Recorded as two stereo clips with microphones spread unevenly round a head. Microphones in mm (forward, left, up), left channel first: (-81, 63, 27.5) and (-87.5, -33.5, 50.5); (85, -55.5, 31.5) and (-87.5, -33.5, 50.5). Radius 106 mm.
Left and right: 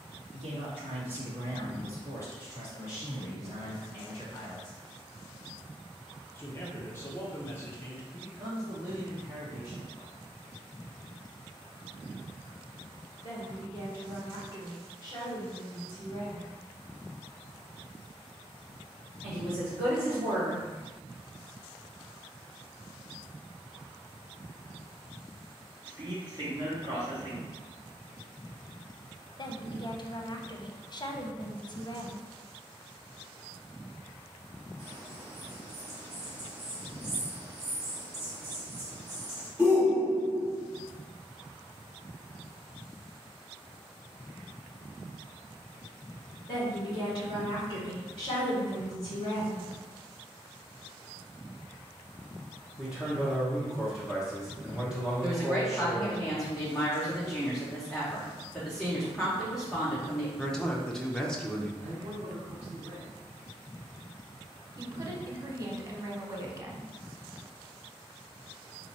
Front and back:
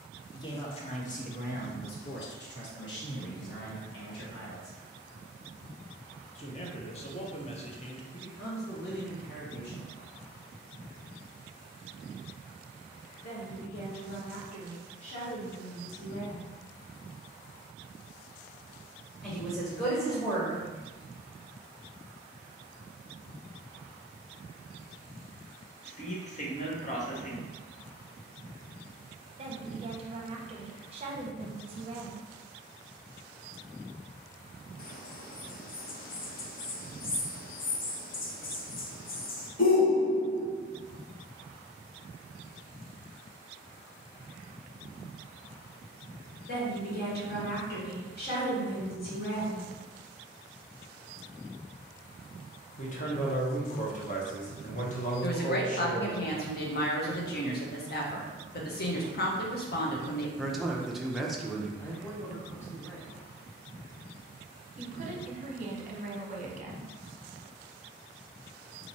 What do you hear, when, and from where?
0.3 s a man speaking: 75° right, 0.9 m; by 4.8 s 10° left, 2 m
6.3 s a man speaking: 30° left, 0.6 m
8.1 s a man speaking: 10° right, 1.3 m
13.2 s a woman speaking: 35° left, 1.1 m
19.2 s a woman speaking: 75° right, 1.2 m
25.9 s a man speaking: 35° right, 1.0 m
29.4 s a woman speaking: 115° left, 0.6 m
34.8 s a bird: 45° right, 0.5 m
39.6 s a shout: 10° right, 1.1 m
46.5 s a woman speaking: 5° left, 1.9 m
52.8 s a man speaking: straight ahead, 1.0 m
55.2 s a woman speaking: 5° left, 0.8 m
60.4 s a man speaking: 65° left, 0.5 m
61.8 s a man speaking: 85° right, 1.2 m
64.8 s a woman speaking: 150° right, 1.0 m